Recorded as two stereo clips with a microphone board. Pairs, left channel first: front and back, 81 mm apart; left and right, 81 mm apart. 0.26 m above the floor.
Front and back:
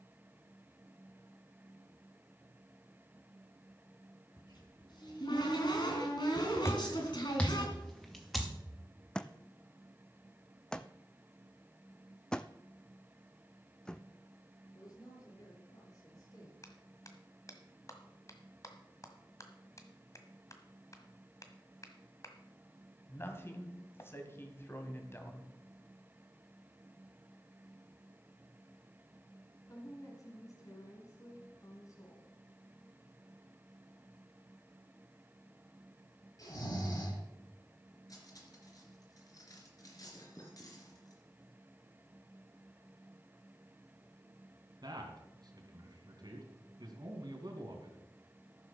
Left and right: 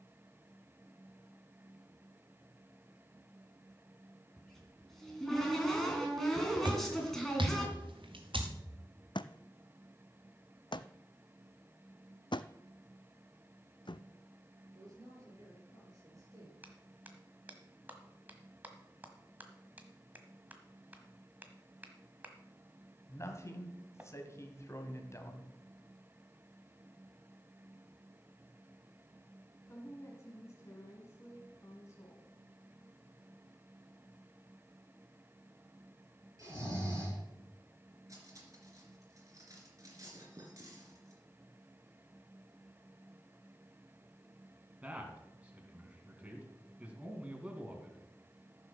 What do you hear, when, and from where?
4.4 s a cupboard door: 5° left, 2.5 m
6.7 s footsteps: 60° right, 1.1 m; by 8.5 s 90° right, 2.5 m
9.2 s a thud: 80° left, 0.5 m
14.8 s a woman speaking: 40° right, 5.5 m
16.6 s a clap: 25° right, 1.5 m
23.1 s a man speaking: 50° left, 2 m
29.7 s a woman speaking: 40° left, 2 m
36.4 s snoring: 40° right, 7 m
38.1 s cutlery clinking: 40° right, 3 m
44.8 s a man speaking: 160° right, 2.5 m